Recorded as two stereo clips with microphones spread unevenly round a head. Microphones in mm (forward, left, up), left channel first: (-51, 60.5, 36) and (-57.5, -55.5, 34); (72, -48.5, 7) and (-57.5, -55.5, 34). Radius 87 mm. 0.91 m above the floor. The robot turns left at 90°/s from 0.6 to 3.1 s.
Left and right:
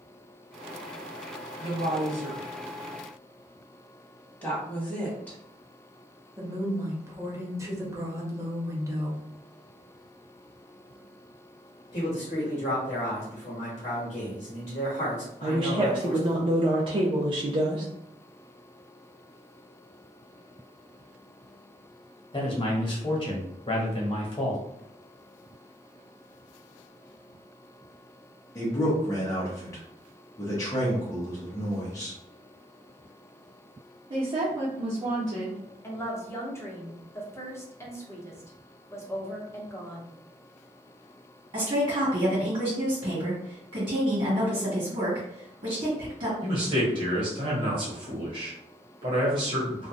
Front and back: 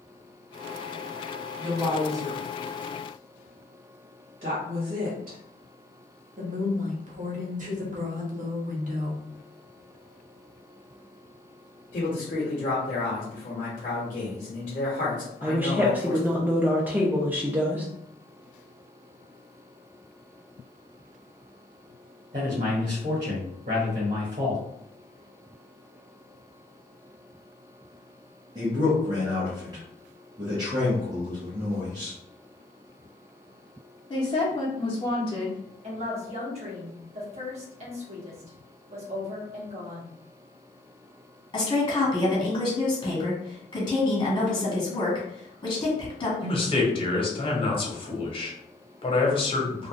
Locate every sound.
1.6 s a woman speaking: 65° right, 1.3 m; by 5.4 s 160° left, 1.3 m
6.4 s a woman speaking: 155° right, 1.2 m
11.9 s a man speaking: 40° left, 1.1 m
15.4 s a woman speaking: 95° right, 0.6 m
22.3 s a man speaking: 135° left, 1.3 m
28.6 s a man speaking: 125° left, 0.9 m
34.1 s a woman speaking: 45° right, 1.0 m
35.8 s a woman speaking: 150° left, 1.1 m
41.5 s a woman speaking: 45° right, 1.5 m
46.4 s a man speaking: 40° right, 1.2 m